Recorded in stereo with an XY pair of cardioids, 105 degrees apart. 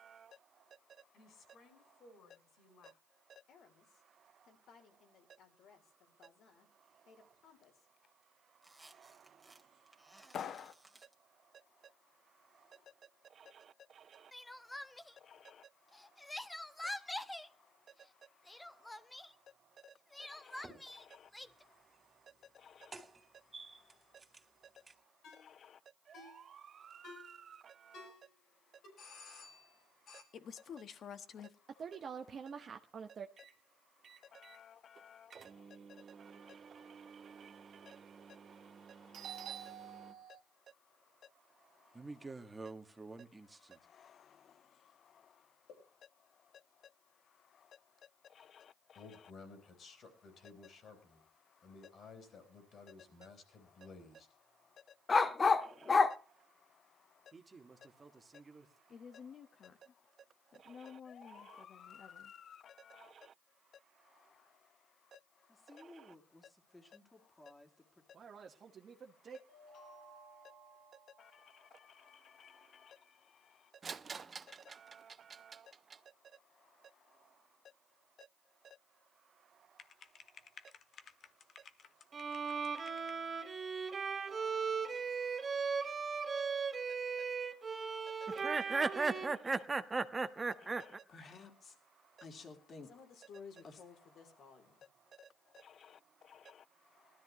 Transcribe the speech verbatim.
and he sprang forward as he left. Aramis, confiding in the address of Bazin, made a pompous They don't love me! They don't love me! They don't love me! They don't love me! Like... It was foolish for us to have a thirty dollar Panama hat on a third. Let me go home for one instant. Old Grammont had struck the table sharply, and the eyes that looked out of his mask had blazed. He too must have felt a singular... Th- it is a new kind, but no more meaningful than the other. A single look was sufficient to apprise the... Per- Fire eyes haunted me for days. Perhaps I shall think. Some of the stories were told for this volume.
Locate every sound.
1.1 s a woman speaking: 60° left, 5 m
3.5 s a woman speaking: 70° left, 4 m
8.6 s a squeak: 10° right, 2.5 m
10.3 s a clap: 55° left, 0.9 m
14.3 s crying: 10° left, 0.8 m
20.6 s a crack: 25° right, 3.5 m
25.2 s a ringtone: 65° left, 5 m
29.0 s a doorbell: 55° left, 3.5 m
30.3 s a woman speaking: 55° left, 1.4 m
31.7 s a woman speaking: 50° right, 1.0 m
33.4 s a microwave: 50° right, 2 m
39.1 s a doorbell: 70° right, 1.8 m
41.9 s a man speaking: 20° right, 1.7 m
45.7 s a pop: 70° left, 5 m
49.0 s a man speaking: 50° left, 4 m
55.1 s a dog barking: 30° left, 1.1 m
57.3 s a man speaking: 30° right, 1.8 m
58.9 s a woman speaking: 50° left, 1.4 m
65.5 s a woman speaking: 10° left, 2.5 m
68.1 s a man speaking: 45° right, 1.6 m
69.5 s a chime: 65° left, 6 m
73.8 s a rattle: 35° right, 0.7 m
79.8 s typing on a keyboard: 50° left, 1.2 m
82.1 s a violin: 35° right, 2.5 m
88.3 s laughter: 25° right, 1.2 m
91.1 s a woman speaking: 45° left, 3 m
92.8 s a woman speaking: 65° left, 3.5 m